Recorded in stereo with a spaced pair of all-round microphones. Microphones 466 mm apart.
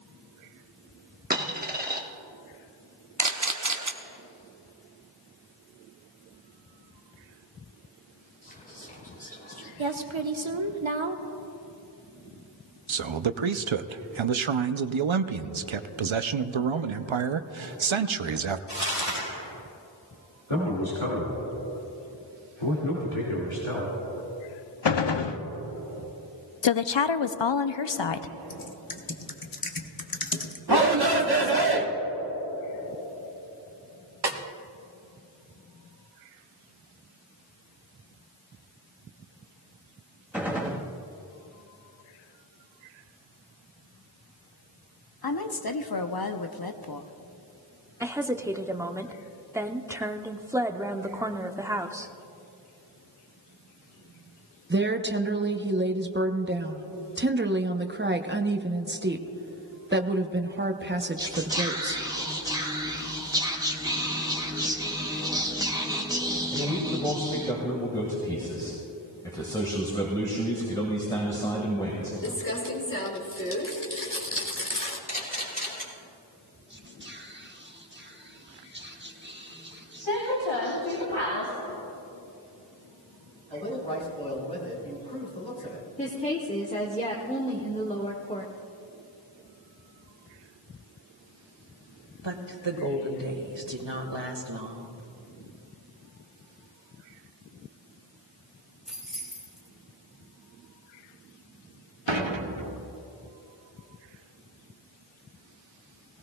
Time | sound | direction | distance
1.3 | a dropped coin | 20° right (ahead or behind) | 1.1 m
3.2 | a camera shutter | 40° right (ahead or behind) | 0.7 m
8.4 | whispering | 20° left (ahead or behind) | 3.5 m
9.8 | a woman speaking | 75° right (ahead or behind) | 1.1 m
12.9 | a man speaking | 80° right | 0.6 m
18.7 | crumpling | 55° left (ahead or behind) | 4.5 m
20.5 | a man speaking | 80° left | 2 m
24.9 | a gunshot | 65° left (ahead or behind) | 0.6 m
26.6 | a woman speaking | 65° left (ahead or behind) | 0.5 m
28.5 | typing on a keyboard | 50° left (ahead or behind) | 0.8 m
30.7 | a shout | 55° right (ahead or behind) | 1.3 m
34.2 | a snare drum | 60° right (ahead or behind) | 0.9 m
40.3 | a gunshot | 5° right (ahead or behind) | 1.1 m
45.2 | a woman speaking | 50° left (ahead or behind) | 0.7 m
48.0 | a woman speaking | 5° right (ahead or behind) | 0.6 m
54.7 | a woman speaking | 25° right (ahead or behind) | 0.7 m
61.2 | whispering | 10° right (ahead or behind) | 0.8 m
66.5 | a man speaking | 10° left (ahead or behind) | 1.5 m
72.2 | crumpling | 25° left (ahead or behind) | 1.6 m
75.1 | a camera shutter | 20° left (ahead or behind) | 3 m
76.7 | whispering | 25° right (ahead or behind) | 1.3 m
80.1 | a woman speaking | 80° left | 2.5 m
83.5 | a man speaking | 10° left (ahead or behind) | 5 m
86.0 | a woman speaking | 15° left (ahead or behind) | 0.9 m
92.2 | a woman speaking | 65° right (ahead or behind) | 1.5 m
98.9 | keys jangling | centre (ahead or behind) | 3 m
102.1 | dishes clattering | 70° right (ahead or behind) | 1.1 m